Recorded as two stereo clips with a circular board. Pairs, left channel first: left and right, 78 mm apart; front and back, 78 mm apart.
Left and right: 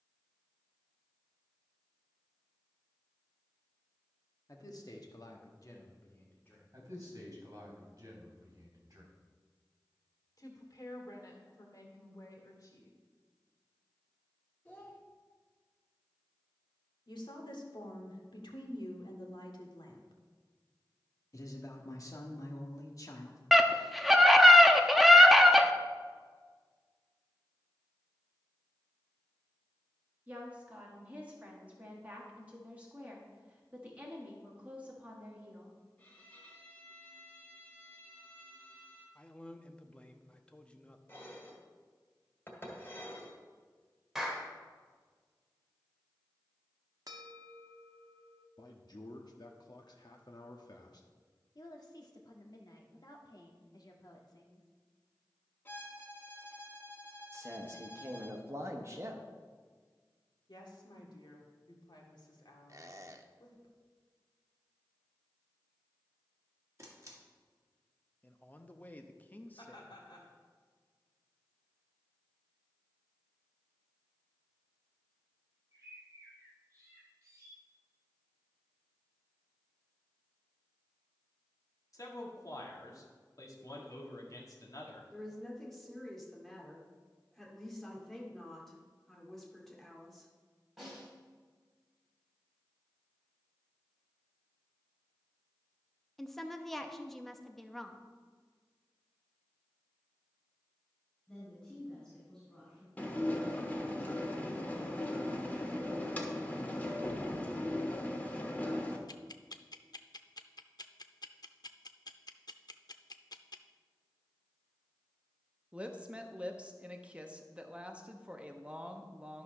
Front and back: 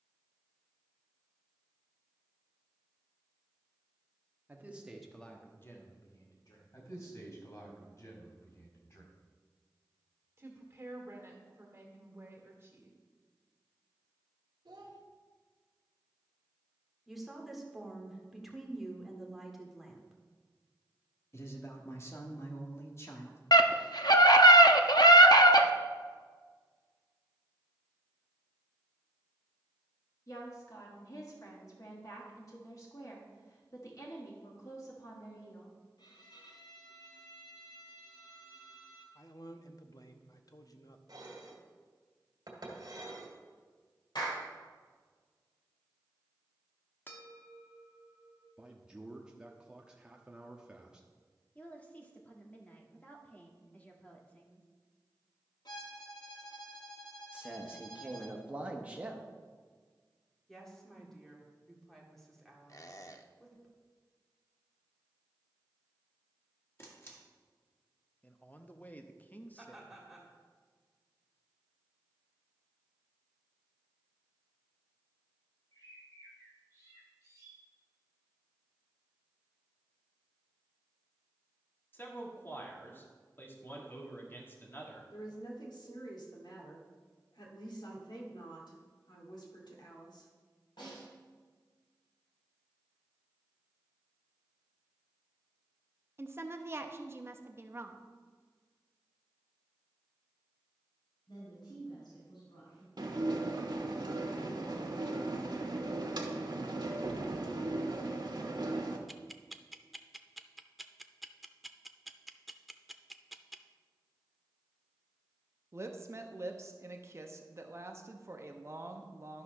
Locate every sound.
4.5 s a man speaking: 120° left, 1.4 m; by 6.7 s 25° left, 2 m
6.7 s a man speaking: 45° right, 3.5 m
10.4 s a woman speaking: 125° left, 2 m
14.7 s a child speaking: 160° left, 1.8 m
17.1 s a woman speaking: 95° left, 1.6 m
21.3 s a man speaking: 50° left, 1.0 m
23.5 s a scream: straight ahead, 0.8 m
30.3 s a woman speaking: 25° right, 1.3 m
36.0 s a violin: 20° left, 2.5 m
39.1 s a man speaking: 15° left, 0.7 m
41.1 s dishes clattering: 150° left, 1.9 m
44.1 s a clap: 5° right, 2.5 m
47.1 s a bell: 60° right, 1.0 m
48.6 s a man speaking: 105° left, 0.9 m
51.5 s a woman speaking: 70° left, 1.4 m
55.6 s a violin: 30° left, 0.8 m
57.3 s a man speaking: 115° right, 1.0 m
60.5 s a woman speaking: 85° left, 1.9 m
62.7 s a squeak: 45° right, 0.6 m
66.8 s a camera shutter: 50° right, 1.9 m
68.2 s a man speaking: 45° left, 0.6 m
69.6 s laughter: 95° left, 3 m
75.7 s a bird: 40° right, 4 m
81.9 s a man speaking: 60° left, 1.7 m
85.1 s a woman speaking: 5° left, 2 m
90.8 s a snare drum: 5° right, 4.5 m
96.2 s a woman speaking: 175° left, 0.7 m
101.3 s a woman speaking: 5° left, 4 m
103.0 s dishes clattering: 160° left, 1.2 m
109.1 s ticking: 90° left, 0.5 m
115.7 s a woman speaking: 155° right, 0.8 m